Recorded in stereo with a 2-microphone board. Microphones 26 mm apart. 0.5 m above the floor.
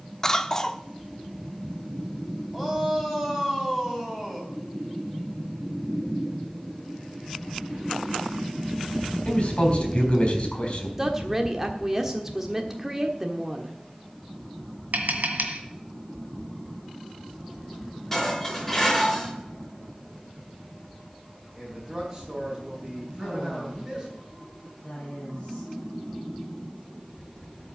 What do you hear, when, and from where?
0.2 s a cough: 20° left (ahead or behind), 0.8 m
2.5 s a shout: 5° right (ahead or behind), 4 m
9.2 s a man speaking: 40° left (ahead or behind), 5 m
11.0 s a woman speaking: 15° right (ahead or behind), 1.2 m
14.9 s tapping: 85° right, 1.8 m
18.1 s dishes clattering: 10° left (ahead or behind), 3.5 m
21.6 s a man speaking: 10° right (ahead or behind), 3.5 m
23.1 s a woman speaking: 35° left (ahead or behind), 3.5 m